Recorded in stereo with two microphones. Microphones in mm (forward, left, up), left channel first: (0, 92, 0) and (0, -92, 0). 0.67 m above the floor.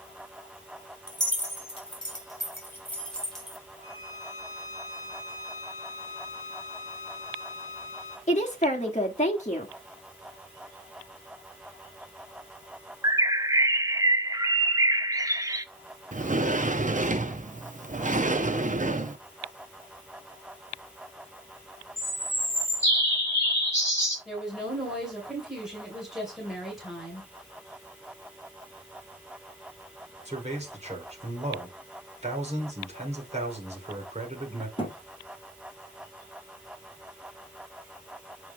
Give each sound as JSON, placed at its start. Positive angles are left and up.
{"t": 1.1, "sound": "keys jangling", "side_deg": 45, "distance_m": 2.0}
{"t": 3.8, "sound": "a violin", "side_deg": 40, "distance_m": 5.5}
{"t": 8.3, "sound": "a woman speaking", "side_deg": 40, "distance_m": 1.3}
{"t": 13.0, "sound": "a bird", "side_deg": -20, "distance_m": 0.6}
{"t": 16.1, "sound": "a sliding door", "side_deg": -40, "distance_m": 0.6}
{"t": 22.0, "sound": "a bird", "side_deg": 15, "distance_m": 3.5}
{"t": 24.2, "sound": "a woman speaking", "side_deg": 0, "distance_m": 2.5}
{"t": 30.2, "sound": "a man speaking", "side_deg": -35, "distance_m": 2.5}
{"t": 34.8, "sound": "a thud", "side_deg": 25, "distance_m": 3.0}